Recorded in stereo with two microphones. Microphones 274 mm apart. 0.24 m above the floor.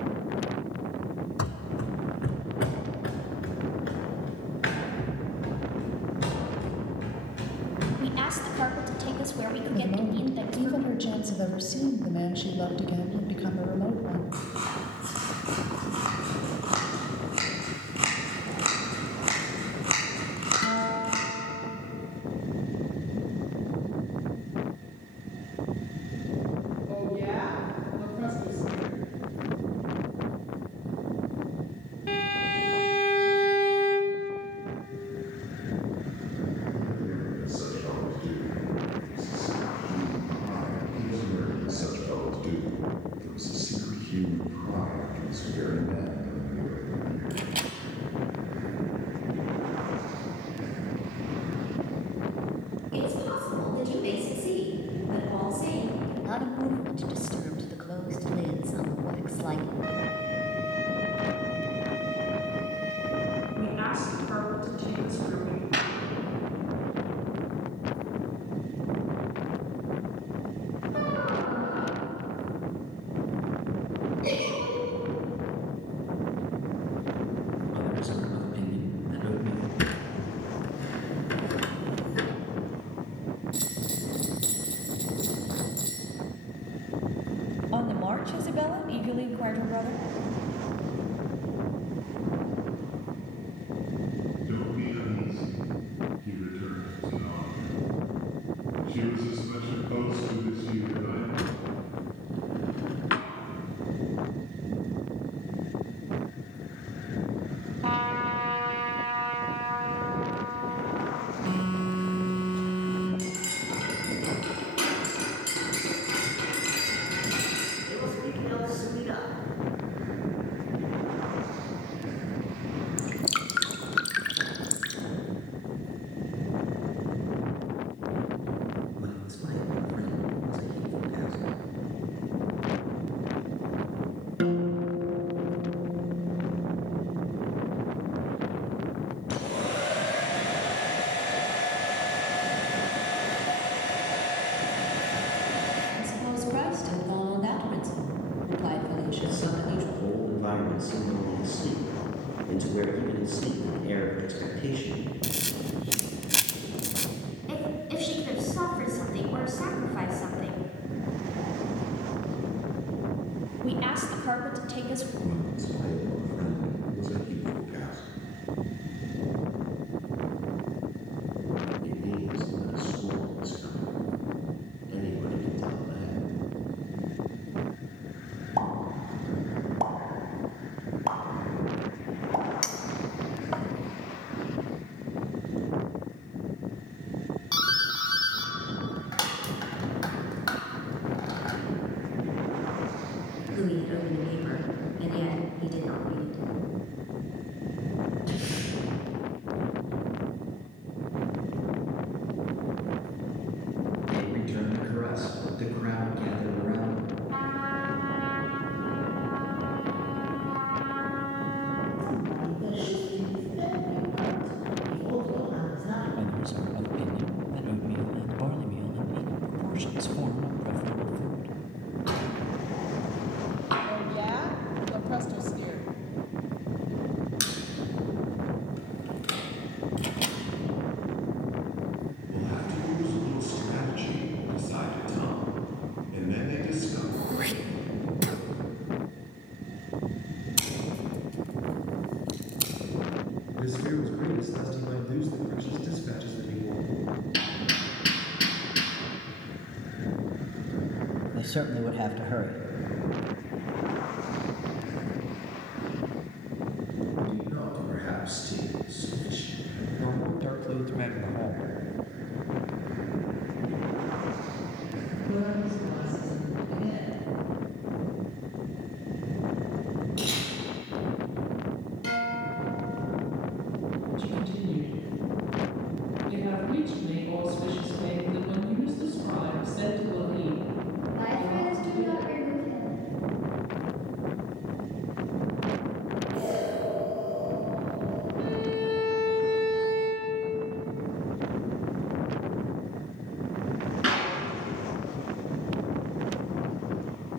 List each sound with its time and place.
1.4 s running footsteps: 70° left (ahead or behind), 0.8 m; by 9.0 s 45° left (ahead or behind), 5.5 m
8.0 s a woman speaking: 20° right (ahead or behind), 1.1 m
9.7 s a woman speaking: 20° left (ahead or behind), 1.0 m
14.3 s scissors: 20° right (ahead or behind), 3 m
20.6 s a guitar: 60° left (ahead or behind), 0.9 m
26.9 s a woman speaking: 5° right (ahead or behind), 5.5 m
32.1 s a violin: 35° left (ahead or behind), 0.8 m
36.7 s a man speaking: 10° right (ahead or behind), 3.5 m
41.0 s a man speaking: 40° right (ahead or behind), 4 m
47.3 s a microwave: 30° right (ahead or behind), 0.9 m
52.9 s a woman speaking: 75° left (ahead or behind), 5 m
56.2 s a woman speaking: 5° left (ahead or behind), 1.1 m
59.8 s a violin: 15° right (ahead or behind), 1.5 m
63.6 s a woman speaking: 60° right (ahead or behind), 2.5 m
65.7 s a clap: 40° right (ahead or behind), 1.3 m
70.9 s a squeak: 45° right (ahead or behind), 4 m
74.2 s a giggle: 35° right (ahead or behind), 2.5 m
77.7 s a man speaking: 55° right (ahead or behind), 3 m
79.8 s a sliding door: 65° left (ahead or behind), 0.6 m
83.5 s a bell: 20° left (ahead or behind), 1.6 m
87.7 s a woman speaking: 25° right (ahead or behind), 1.1 m
94.5 s a man speaking: 45° right (ahead or behind), 2 m
101.4 s a drawer: 55° left (ahead or behind), 0.6 m
107.8 s a trumpet: 25° right (ahead or behind), 1.3 m
111.5 s a phone buzzing: 20° right (ahead or behind), 1.9 m
113.2 s cutlery clinking: 65° right (ahead or behind), 3.5 m
117.8 s a man speaking: 50° right (ahead or behind), 3.5 m
123.0 s dripping: 70° left (ahead or behind), 0.7 m
129.0 s a man speaking: 70° right (ahead or behind), 3 m
134.4 s a guitar: 55° right (ahead or behind), 1.6 m
139.3 s a hair dryer: 45° left (ahead or behind), 5.5 m
146.0 s a woman speaking: 35° right (ahead or behind), 2 m
149.2 s a man speaking: 30° left (ahead or behind), 3.5 m
155.2 s a camera shutter: centre (ahead or behind), 0.7 m
157.5 s a woman speaking: centre (ahead or behind), 2.5 m
163.6 s a woman speaking: 25° right (ahead or behind), 1.2 m
165.2 s a man speaking: 10° left (ahead or behind), 4 m
171.8 s a man speaking: 20° left (ahead or behind), 3.5 m
178.6 s a pop: 30° right (ahead or behind), 1.7 m
182.6 s a clink: 5° left (ahead or behind), 1.0 m
187.5 s a doorbell: 15° left (ahead or behind), 1.5 m
193.5 s a woman speaking: 65° left (ahead or behind), 3.5 m
198.3 s breathing: 65° left (ahead or behind), 5.5 m
204.1 s a man speaking: 40° right (ahead or behind), 4.5 m
207.3 s a trumpet: 20° right (ahead or behind), 1.9 m
212.0 s a woman speaking: 25° right (ahead or behind), 3.5 m
216.2 s a man speaking: 25° right (ahead or behind), 1.1 m
222.1 s a drawer: 70° right (ahead or behind), 2.5 m
223.9 s a woman speaking: 20° right (ahead or behind), 1.0 m
227.4 s a squeak: 60° left (ahead or behind), 1.4 m
230.0 s a microwave: 30° left (ahead or behind), 0.8 m
232.3 s a man speaking: 75° right (ahead or behind), 4.5 m
237.1 s throat clearing: 45° right (ahead or behind), 0.7 m
240.6 s scissors: 70° right (ahead or behind), 1.2 m
243.6 s a man speaking: 45° left (ahead or behind), 3.5 m
247.3 s hammering: 60° left (ahead or behind), 1.8 m
251.3 s a man speaking: 20° right (ahead or behind), 1.0 m
257.2 s a man speaking: 45° right (ahead or behind), 4 m
260.0 s a man speaking: 30° left (ahead or behind), 1.4 m
265.1 s a woman speaking: 35° right (ahead or behind), 3 m
270.2 s a camera shutter: 45° right (ahead or behind), 6 m
272.0 s a guitar: 60° left (ahead or behind), 3 m
274.2 s a woman speaking: 40° right (ahead or behind), 6.5 m
281.1 s a woman speaking: 75° right (ahead or behind), 5.5 m
286.3 s an explosion: 5° right (ahead or behind), 4.5 m
288.4 s a violin: 85° right, 4 m
294.0 s a clap: 65° right (ahead or behind), 3 m